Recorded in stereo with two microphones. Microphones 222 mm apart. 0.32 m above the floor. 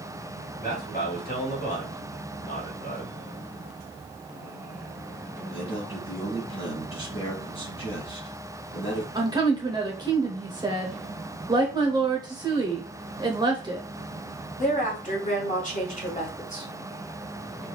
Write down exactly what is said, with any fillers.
That's what I was telling the bunch, nodded Bud. They adopted the only plan despair could suggest, and that if... I'm coming to another kingdom, he said, like my lord Tsui, and left it. Thereafter, Grandma changed her methods.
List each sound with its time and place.
0.6 s a man speaking: 45° left (ahead or behind), 1.8 m
5.5 s a man speaking: 25° left (ahead or behind), 2 m
9.2 s a woman speaking: 20° right (ahead or behind), 0.9 m
14.6 s a woman speaking: 35° left (ahead or behind), 2 m